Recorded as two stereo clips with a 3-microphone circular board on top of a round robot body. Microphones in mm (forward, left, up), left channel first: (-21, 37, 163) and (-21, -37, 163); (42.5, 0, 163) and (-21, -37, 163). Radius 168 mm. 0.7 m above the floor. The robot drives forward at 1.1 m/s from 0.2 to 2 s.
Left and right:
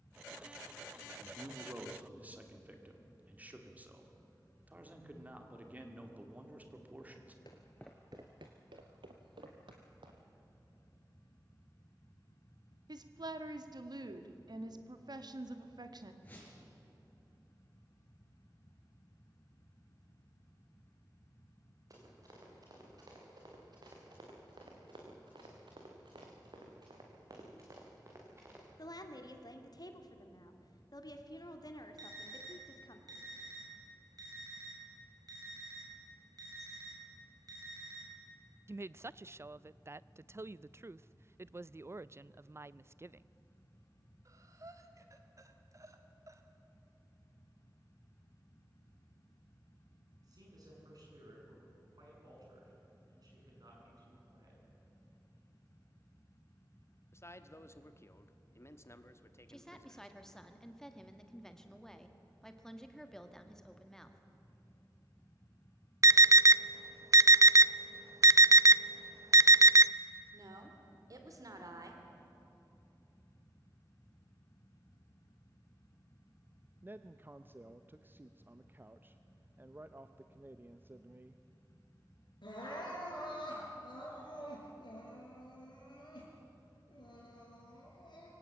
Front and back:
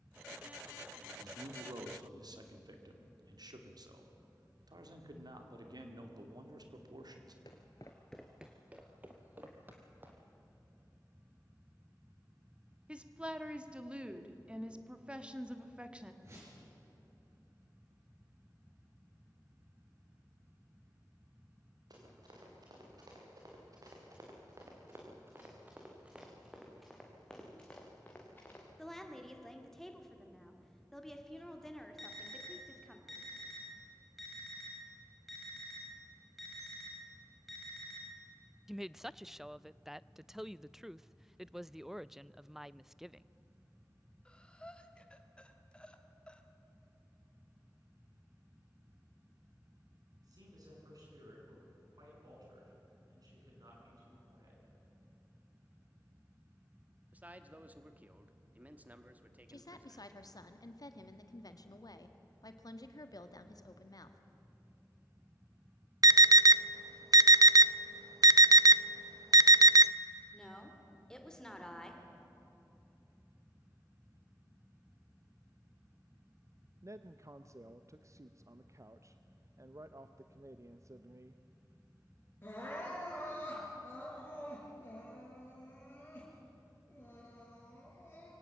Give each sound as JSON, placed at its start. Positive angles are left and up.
{"t": 1.2, "sound": "a man speaking", "azimuth_deg": -145, "distance_m": 1.8}
{"t": 7.5, "sound": "footsteps", "azimuth_deg": 60, "distance_m": 0.8}
{"t": 12.9, "sound": "a woman speaking", "azimuth_deg": -75, "distance_m": 1.5}
{"t": 16.2, "sound": "a whoosh", "azimuth_deg": 160, "distance_m": 6.0}
{"t": 21.9, "sound": "running footsteps", "azimuth_deg": -125, "distance_m": 6.5}
{"t": 28.8, "sound": "a woman speaking", "azimuth_deg": 115, "distance_m": 2.0}
{"t": 32.0, "sound": "an alarm", "azimuth_deg": -60, "distance_m": 5.5}
{"t": 38.7, "sound": "a woman speaking", "azimuth_deg": -65, "distance_m": 0.5}
{"t": 44.2, "sound": "breathing", "azimuth_deg": -45, "distance_m": 1.5}
{"t": 50.2, "sound": "a man speaking", "azimuth_deg": -120, "distance_m": 7.5}
{"t": 57.1, "sound": "a man speaking", "azimuth_deg": 145, "distance_m": 1.4}
{"t": 59.5, "sound": "a woman speaking", "azimuth_deg": 10, "distance_m": 1.6}
{"t": 66.0, "sound": "an alarm", "azimuth_deg": -130, "distance_m": 0.6}
{"t": 70.3, "sound": "a woman speaking", "azimuth_deg": -50, "distance_m": 2.5}
{"t": 76.8, "sound": "a man speaking", "azimuth_deg": -140, "distance_m": 0.8}
{"t": 82.4, "sound": "crying", "azimuth_deg": 90, "distance_m": 6.5}